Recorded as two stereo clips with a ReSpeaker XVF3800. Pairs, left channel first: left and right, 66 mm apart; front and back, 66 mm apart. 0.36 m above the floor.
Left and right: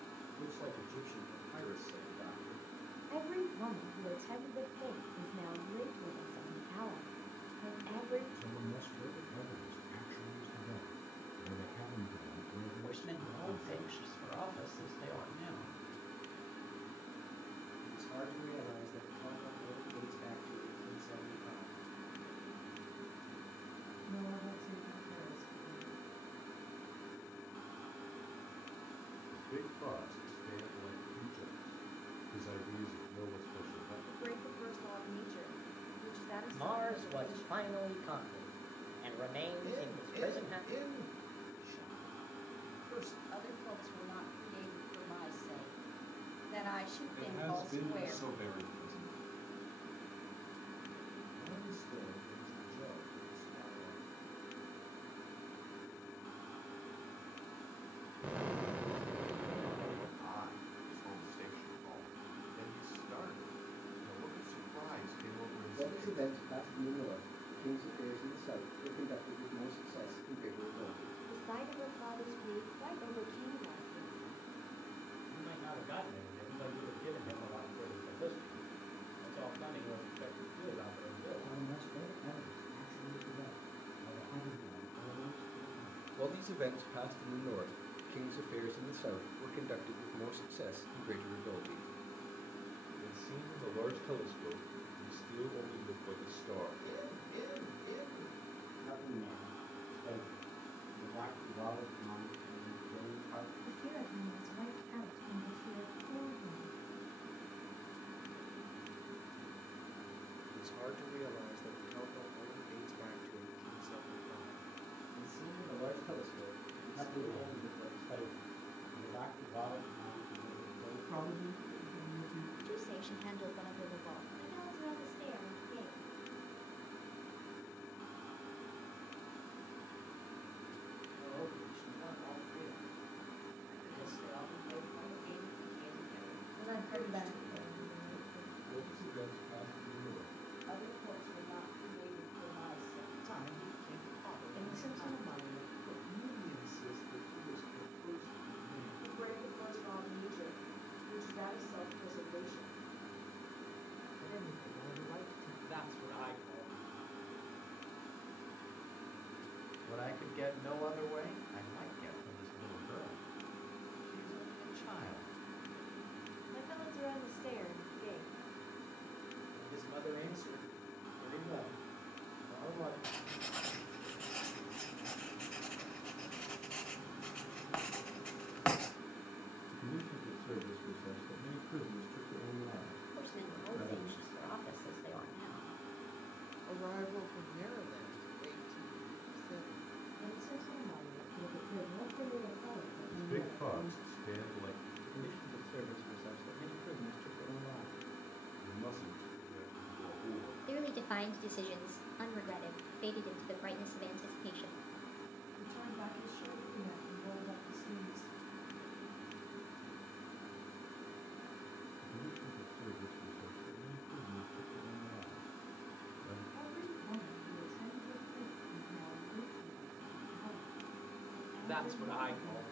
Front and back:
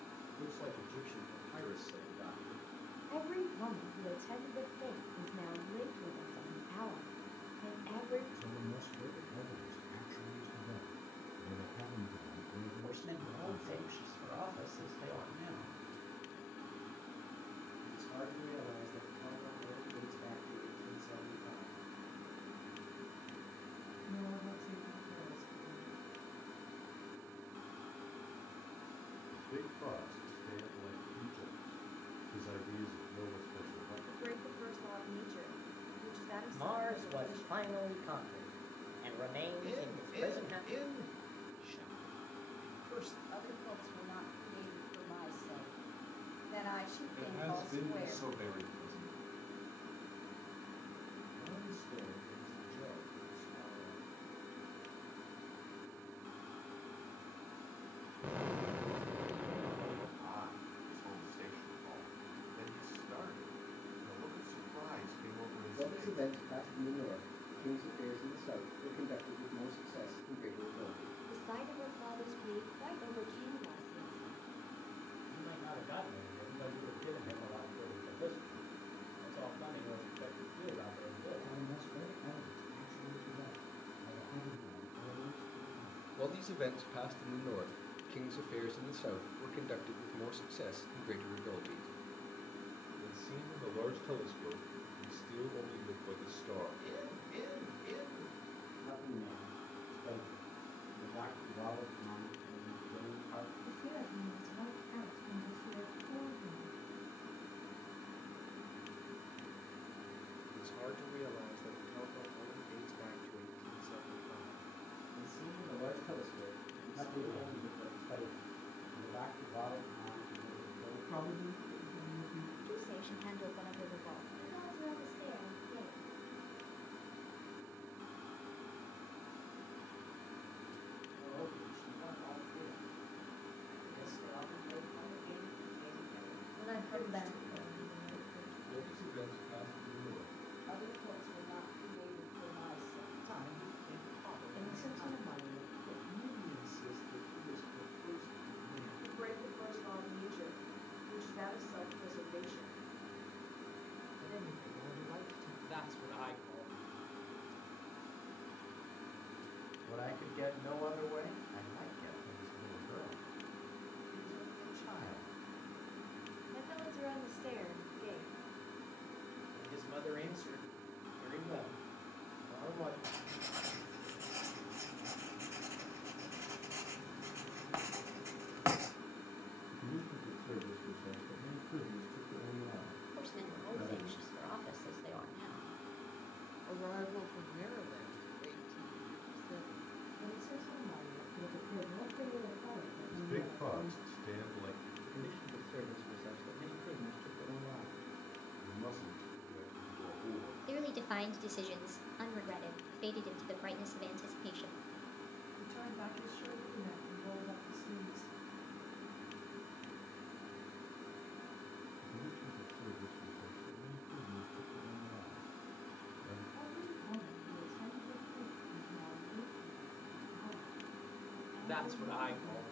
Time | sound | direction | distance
0.2 | a man speaking | 45° right | 3 m
3.1 | a woman speaking | 50° right | 1.1 m
8.3 | a man speaking | 30° left | 2 m
12.8 | a woman speaking | 160° left | 1.9 m
17.8 | a man speaking | 15° right | 4.5 m
24.1 | a woman speaking | 25° right | 6 m
29.3 | a man speaking | 20° left | 1.3 m
34.1 | a woman speaking | 130° left | 0.8 m
36.5 | a man speaking | 150° right | 1.1 m
39.6 | a man speaking | 100° right | 1.4 m
43.3 | a woman speaking | 10° left | 1.8 m
47.1 | a man speaking | 135° right | 1.7 m
51.4 | a man speaking | 50° right | 2.5 m
58.2 | an explosion | 140° right | 0.8 m
60.2 | a man speaking | 140° right | 2 m
65.8 | a man speaking | 35° right | 5 m
71.3 | a woman speaking | 105° right | 1.4 m
75.3 | a man speaking | 25° right | 6 m
81.4 | a man speaking | 15° left | 4.5 m
86.2 | a man speaking | 65° right | 1.0 m
93.0 | a man speaking | 130° right | 1.0 m
96.8 | a man speaking | 95° right | 3.5 m
98.8 | a man speaking | 35° right | 2.5 m
103.6 | a woman speaking | 10° right | 2.5 m
110.5 | a man speaking | 30° right | 0.9 m
115.1 | a man speaking | 35° right | 4.5 m
116.9 | a man speaking | straight ahead | 2 m
121.1 | a man speaking | 45° right | 2.5 m
122.6 | a woman speaking | 20° left | 1.0 m
124.4 | a woman speaking | 5° right | 4 m
131.2 | a man speaking | 20° right | 3 m
136.6 | a woman speaking | 75° right | 1.7 m
138.7 | a man speaking | 85° right | 3.5 m
140.7 | a woman speaking | 25° right | 5.5 m
143.1 | a man speaking | 155° left | 1.1 m
144.6 | a woman speaking | 10° right | 1.9 m
145.9 | a man speaking | 35° right | 4 m
149.0 | a woman speaking | 90° right | 4 m
154.2 | a woman speaking | 115° left | 1.1 m
155.6 | a man speaking | 90° right | 1.4 m
159.9 | a man speaking | 20° left | 1.5 m
166.5 | a woman speaking | 125° left | 1.2 m
169.5 | a man speaking | 105° right | 2.5 m
173.0 | writing | 160° left | 1.1 m
179.7 | a man speaking | 10° left | 4.5 m
183.2 | a woman speaking | 65° left | 1.4 m
186.7 | a woman speaking | 30° right | 0.8 m
190.2 | a woman speaking | 45° right | 4 m
193.1 | a man speaking | 55° left | 1.5 m
195.1 | a man speaking | 130° left | 0.8 m
198.6 | a man speaking | 40° right | 5 m
200.6 | a woman speaking | 95° left | 0.8 m
205.6 | a woman speaking | 45° right | 3 m
212.0 | a man speaking | 30° left | 2.5 m
216.5 | a woman speaking | 10° left | 2 m
221.6 | a man speaking | 50° right | 1.4 m